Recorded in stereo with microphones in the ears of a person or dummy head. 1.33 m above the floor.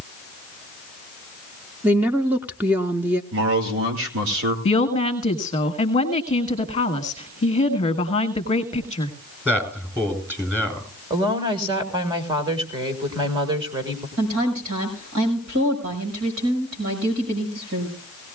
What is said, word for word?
They never looked beyond the... Tomorrow's lunch must serve... The old man did so, and when they came to the palace, he hid her behind the great picture. That I hold to now. Alone I sat by my father's grave with my mother's ready... From time to time, I am implored by him to return to my duty beneath his roof.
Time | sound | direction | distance
1.8 | a woman speaking | 10° right (ahead or behind) | 0.6 m
3.3 | a man speaking | 75° right (ahead or behind) | 2.5 m
4.7 | a woman speaking | 35° left (ahead or behind) | 1.3 m
9.4 | a man speaking | 15° right (ahead or behind) | 3.5 m
11.1 | a woman speaking | 25° right (ahead or behind) | 1.8 m
14.2 | a woman speaking | 85° right | 6 m